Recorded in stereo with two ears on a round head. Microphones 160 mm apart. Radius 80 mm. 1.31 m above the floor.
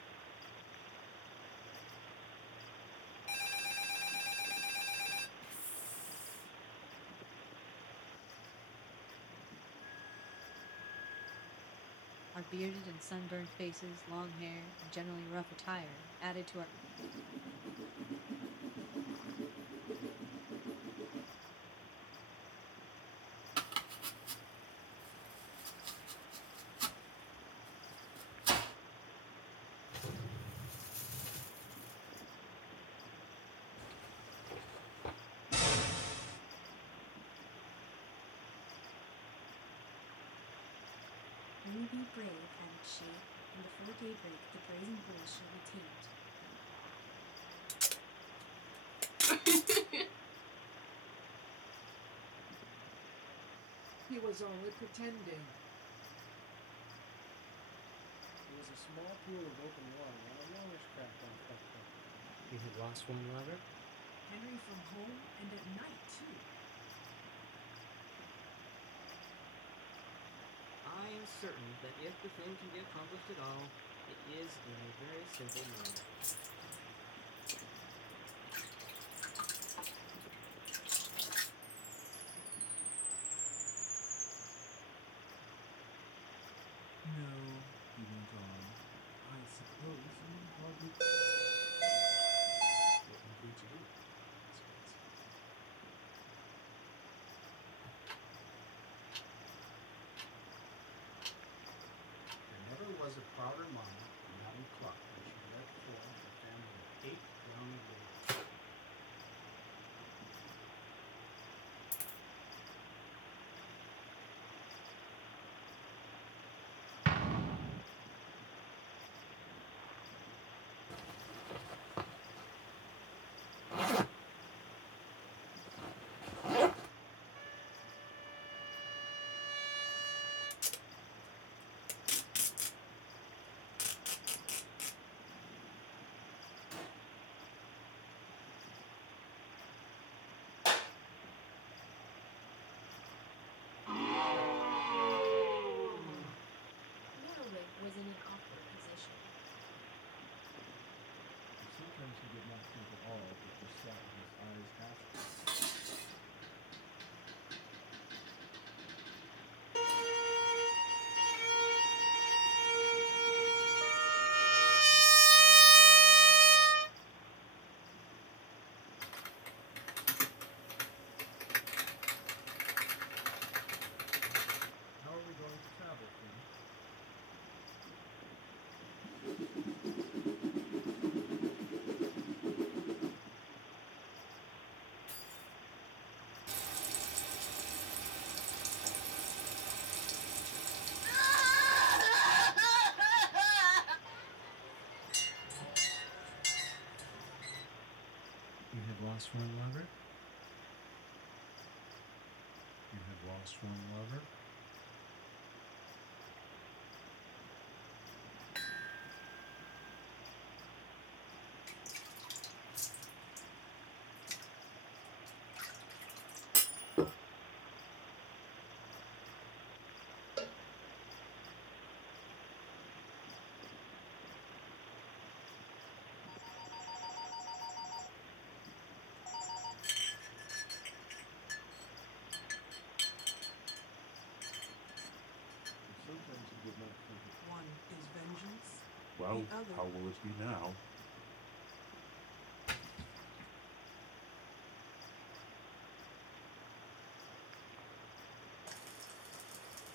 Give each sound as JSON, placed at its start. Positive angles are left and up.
{"t": 3.3, "sound": "a ringtone", "side_deg": 40, "distance_m": 0.8}
{"t": 5.4, "sound": "a hiss", "side_deg": 5, "distance_m": 0.5}
{"t": 9.8, "sound": "a flute", "side_deg": -40, "distance_m": 1.0}
{"t": 12.3, "sound": "a woman speaking", "side_deg": -5, "distance_m": 0.5}
{"t": 16.8, "sound": "a whoosh", "side_deg": 10, "distance_m": 0.8}
{"t": 23.6, "sound": "chopping", "side_deg": -25, "distance_m": 0.6}
{"t": 29.9, "sound": "an explosion", "side_deg": 40, "distance_m": 1.0}
{"t": 33.8, "sound": "a zipper", "side_deg": 45, "distance_m": 1.3}
{"t": 35.5, "sound": "an explosion", "side_deg": 40, "distance_m": 1.1}
{"t": 41.6, "sound": "a woman speaking", "side_deg": 65, "distance_m": 0.8}
{"t": 47.7, "sound": "tape being pulled", "side_deg": 5, "distance_m": 0.6}
{"t": 49.3, "sound": "laughter", "side_deg": 0, "distance_m": 0.8}
{"t": 54.1, "sound": "a woman speaking", "side_deg": -50, "distance_m": 0.5}
{"t": 58.5, "sound": "a man speaking", "side_deg": 45, "distance_m": 0.7}
{"t": 62.5, "sound": "a man speaking", "side_deg": -40, "distance_m": 0.7}
{"t": 64.3, "sound": "a woman speaking", "side_deg": 75, "distance_m": 0.7}
{"t": 70.8, "sound": "a man speaking", "side_deg": 70, "distance_m": 1.4}
{"t": 75.3, "sound": "dripping", "side_deg": 25, "distance_m": 0.8}
{"t": 81.6, "sound": "a chime", "side_deg": -5, "distance_m": 0.5}
{"t": 87.0, "sound": "a man speaking", "side_deg": 65, "distance_m": 0.5}
{"t": 91.0, "sound": "a doorbell", "side_deg": -20, "distance_m": 0.9}
{"t": 93.1, "sound": "a man speaking", "side_deg": 40, "distance_m": 0.9}
{"t": 97.8, "sound": "ticking", "side_deg": -5, "distance_m": 0.8}
{"t": 102.5, "sound": "a man speaking", "side_deg": 80, "distance_m": 1.1}
{"t": 108.2, "sound": "a gunshot", "side_deg": -10, "distance_m": 0.9}
{"t": 111.9, "sound": "a dropped coin", "side_deg": 50, "distance_m": 0.9}
{"t": 117.0, "sound": "an explosion", "side_deg": -45, "distance_m": 0.6}
{"t": 120.9, "sound": "a zipper", "side_deg": 0, "distance_m": 0.6}
{"t": 127.3, "sound": "a trumpet", "side_deg": -40, "distance_m": 0.6}
{"t": 130.5, "sound": "tape being pulled", "side_deg": 45, "distance_m": 0.6}
{"t": 136.7, "sound": "a gunshot", "side_deg": 5, "distance_m": 0.6}
{"t": 140.7, "sound": "a clap", "side_deg": 20, "distance_m": 1.1}
{"t": 143.9, "sound": "a scream", "side_deg": -5, "distance_m": 1.1}
{"t": 147.1, "sound": "a woman speaking", "side_deg": 70, "distance_m": 1.3}
{"t": 151.6, "sound": "a man speaking", "side_deg": 70, "distance_m": 1.4}
{"t": 155.1, "sound": "dishes clattering", "side_deg": -25, "distance_m": 0.6}
{"t": 159.8, "sound": "a violin", "side_deg": 60, "distance_m": 1.1}
{"t": 163.8, "sound": "a trumpet", "side_deg": -35, "distance_m": 0.7}
{"t": 169.0, "sound": "typing on a keyboard", "side_deg": 15, "distance_m": 0.8}
{"t": 175.0, "sound": "a man speaking", "side_deg": 65, "distance_m": 1.4}
{"t": 179.0, "sound": "a whoosh", "side_deg": 5, "distance_m": 0.5}
{"t": 185.1, "sound": "keys jangling", "side_deg": 40, "distance_m": 1.2}
{"t": 186.5, "sound": "frying", "side_deg": -40, "distance_m": 0.6}
{"t": 191.0, "sound": "crying", "side_deg": -40, "distance_m": 0.9}
{"t": 194.1, "sound": "a bell", "side_deg": 65, "distance_m": 1.2}
{"t": 198.7, "sound": "a man speaking", "side_deg": 65, "distance_m": 1.4}
{"t": 202.9, "sound": "a man speaking", "side_deg": 70, "distance_m": 1.4}
{"t": 208.6, "sound": "a chime", "side_deg": 5, "distance_m": 0.6}
{"t": 211.7, "sound": "dripping", "side_deg": 20, "distance_m": 1.0}
{"t": 216.5, "sound": "a clunk", "side_deg": -10, "distance_m": 0.5}
{"t": 220.4, "sound": "a cowbell", "side_deg": -25, "distance_m": 0.9}
{"t": 226.3, "sound": "a phone ringing", "side_deg": 25, "distance_m": 0.8}
{"t": 229.8, "sound": "a clink", "side_deg": 60, "distance_m": 1.0}
{"t": 235.9, "sound": "a man speaking", "side_deg": 60, "distance_m": 0.8}
{"t": 237.4, "sound": "a woman speaking", "side_deg": 60, "distance_m": 1.2}
{"t": 239.2, "sound": "a man speaking", "side_deg": -25, "distance_m": 0.8}
{"t": 242.7, "sound": "a splash", "side_deg": 45, "distance_m": 1.7}
{"t": 248.7, "sound": "frying", "side_deg": -35, "distance_m": 1.3}